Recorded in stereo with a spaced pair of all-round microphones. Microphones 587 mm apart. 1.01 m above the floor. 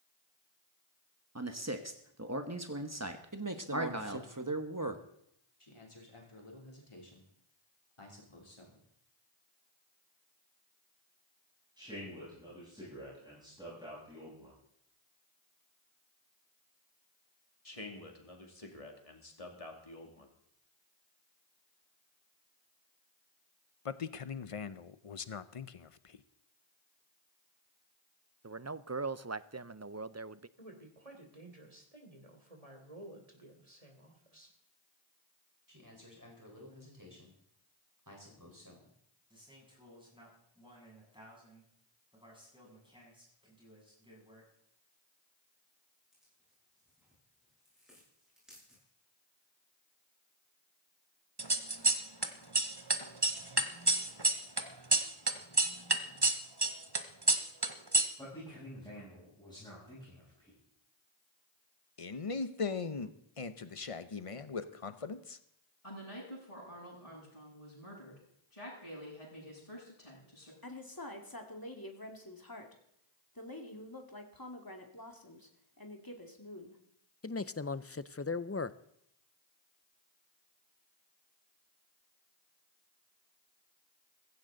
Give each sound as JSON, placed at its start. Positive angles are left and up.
{"t": 1.4, "sound": "a man speaking", "side_deg": -25, "distance_m": 1.1}
{"t": 3.3, "sound": "a man speaking", "side_deg": -30, "distance_m": 1.3}
{"t": 5.6, "sound": "a man speaking", "side_deg": 60, "distance_m": 3.5}
{"t": 11.8, "sound": "a man speaking", "side_deg": -5, "distance_m": 8.5}
{"t": 17.6, "sound": "a man speaking", "side_deg": 75, "distance_m": 2.5}
{"t": 23.9, "sound": "a man speaking", "side_deg": 65, "distance_m": 0.8}
{"t": 28.4, "sound": "a man speaking", "side_deg": -30, "distance_m": 0.5}
{"t": 30.6, "sound": "a woman speaking", "side_deg": -85, "distance_m": 3.0}
{"t": 35.7, "sound": "a man speaking", "side_deg": -35, "distance_m": 4.5}
{"t": 39.3, "sound": "a man speaking", "side_deg": -10, "distance_m": 7.5}
{"t": 46.1, "sound": "tearing paper", "side_deg": 0, "distance_m": 10.0}
{"t": 51.4, "sound": "scissors", "side_deg": -40, "distance_m": 1.2}
{"t": 58.2, "sound": "a man speaking", "side_deg": 10, "distance_m": 8.0}
{"t": 62.0, "sound": "a man speaking", "side_deg": 65, "distance_m": 1.0}
{"t": 65.8, "sound": "a woman speaking", "side_deg": 70, "distance_m": 9.0}
{"t": 70.6, "sound": "a woman speaking", "side_deg": 35, "distance_m": 2.5}
{"t": 77.2, "sound": "a man speaking", "side_deg": 25, "distance_m": 0.5}